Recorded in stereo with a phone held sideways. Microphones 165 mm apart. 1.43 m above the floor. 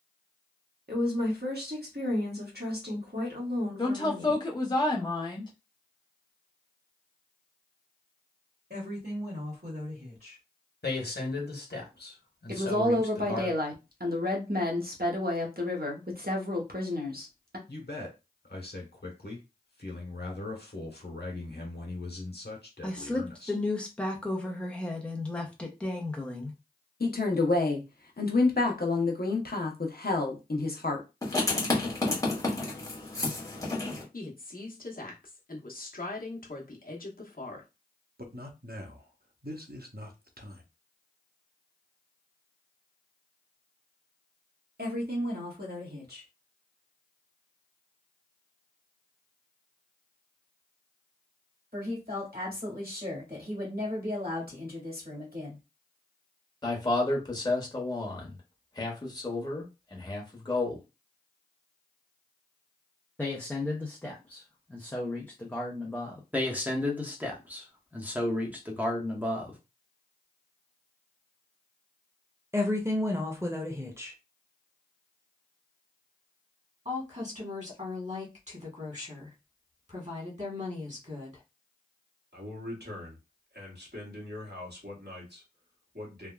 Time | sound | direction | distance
0.9 | a woman speaking | 75° right (ahead or behind) | 1.3 m
3.8 | a woman speaking | 25° left (ahead or behind) | 0.9 m
8.7 | a woman speaking | 75° right (ahead or behind) | 1.5 m
10.8 | a man speaking | 80° left | 1.2 m
12.5 | a woman speaking | 65° right (ahead or behind) | 0.8 m
17.7 | a man speaking | 80° left | 1.2 m
22.8 | a woman speaking | 5° left (ahead or behind) | 0.7 m
27.0 | a woman speaking | 70° left (ahead or behind) | 0.7 m
31.2 | writing | 20° left (ahead or behind) | 0.9 m
34.1 | a woman speaking | 60° left (ahead or behind) | 0.9 m
38.2 | a man speaking | 70° right (ahead or behind) | 0.7 m
44.8 | a woman speaking | 70° right (ahead or behind) | 1.3 m
51.7 | a woman speaking | 65° right (ahead or behind) | 1.6 m
56.6 | a man speaking | 25° left (ahead or behind) | 1.0 m
63.2 | a man speaking | 10° left (ahead or behind) | 0.6 m
66.3 | a man speaking | 10° right (ahead or behind) | 0.8 m
72.5 | a woman speaking | 15° right (ahead or behind) | 0.6 m
76.8 | a woman speaking | 45° right (ahead or behind) | 1.3 m
82.3 | a man speaking | 80° right | 1.3 m